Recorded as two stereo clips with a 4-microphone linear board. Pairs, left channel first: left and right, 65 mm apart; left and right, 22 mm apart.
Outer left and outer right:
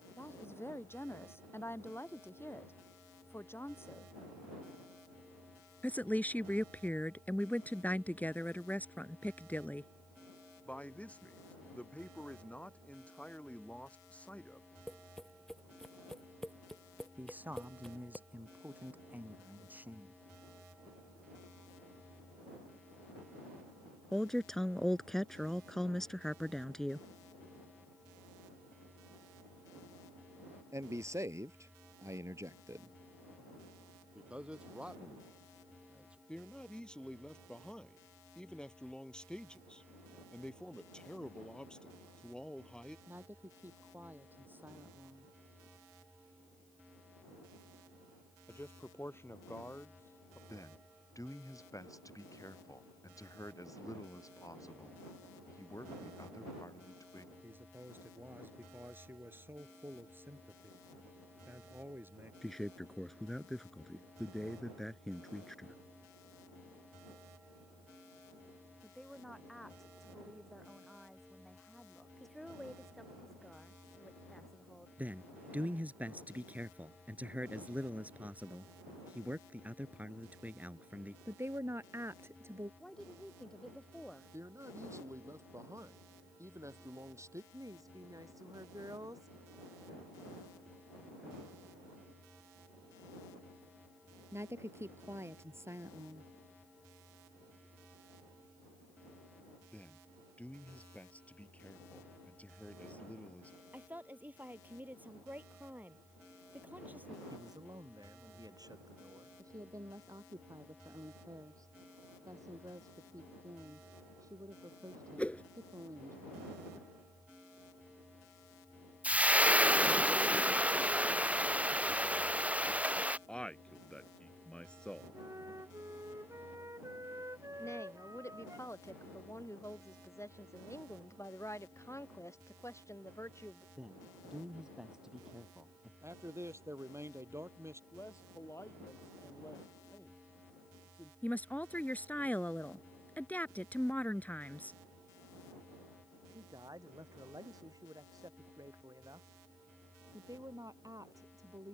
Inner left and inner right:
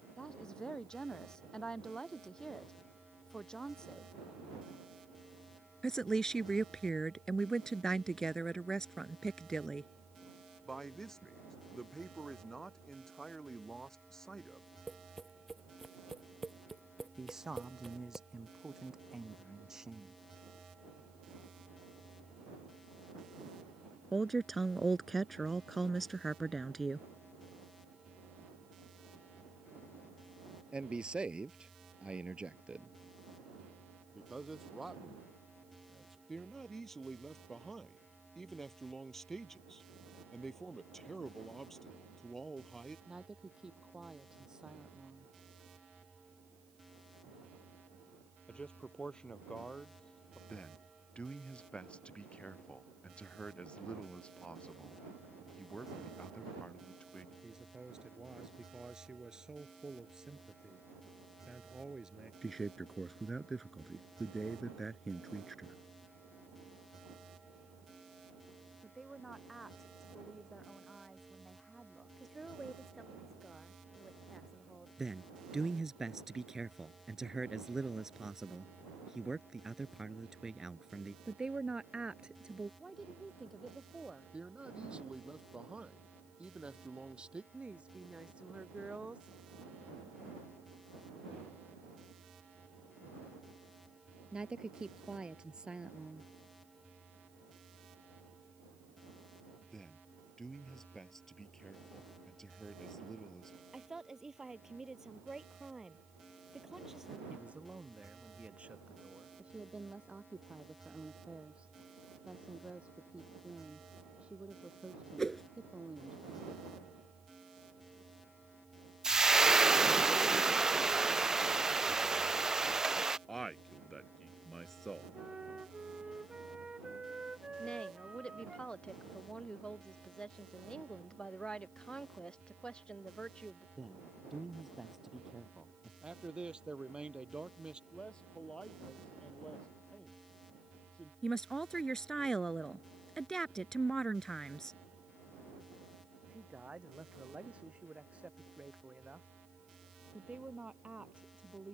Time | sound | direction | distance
0.2 | a woman speaking | 40° left (ahead or behind) | ?
5.8 | a woman speaking | 25° left (ahead or behind) | ?
10.7 | a man speaking | 20° left (ahead or behind) | ?
14.9 | tapping | 5° left (ahead or behind) | ?
17.2 | a man speaking | 25° right (ahead or behind) | ?
24.1 | a woman speaking | 5° left (ahead or behind) | ?
30.7 | a man speaking | 50° right (ahead or behind) | ?
34.1 | a man speaking | 15° right (ahead or behind) | ?
36.3 | a man speaking | 10° left (ahead or behind) | ?
43.1 | a woman speaking | 30° right (ahead or behind) | ?
48.5 | a man speaking | 40° left (ahead or behind) | ?
50.5 | a man speaking | 60° left (ahead or behind) | ?
57.4 | a man speaking | 35° right (ahead or behind) | ?
62.4 | a man speaking | 5° left (ahead or behind) | ?
68.8 | a woman speaking | 5° left (ahead or behind) | ?
72.2 | a woman speaking | 5° left (ahead or behind) | ?
75.0 | a man speaking | 25° right (ahead or behind) | ?
81.2 | a woman speaking | 40° right (ahead or behind) | ?
82.8 | a woman speaking | 10° left (ahead or behind) | ?
84.3 | a man speaking | 50° right (ahead or behind) | ?
87.5 | a woman speaking | 65° right (ahead or behind) | ?
94.3 | a woman speaking | 45° right (ahead or behind) | ?
99.7 | a man speaking | 25° left (ahead or behind) | ?
103.7 | a woman speaking | 30° right (ahead or behind) | ?
107.3 | a man speaking | 80° right | ?
109.4 | a woman speaking | 60° right (ahead or behind) | ?
115.2 | a whoosh | 20° left (ahead or behind) | ?
119.0 | frying | 20° right (ahead or behind) | ?
123.3 | a man speaking | 15° left (ahead or behind) | ?
125.1 | a flute | 55° right (ahead or behind) | ?
127.6 | a woman speaking | 50° left (ahead or behind) | ?
133.8 | a man speaking | 10° right (ahead or behind) | ?
136.0 | a man speaking | 45° right (ahead or behind) | ?
137.9 | a man speaking | 50° left (ahead or behind) | ?
141.2 | a woman speaking | 25° left (ahead or behind) | ?
146.3 | a man speaking | 70° right (ahead or behind) | ?
150.1 | a woman speaking | 60° right (ahead or behind) | ?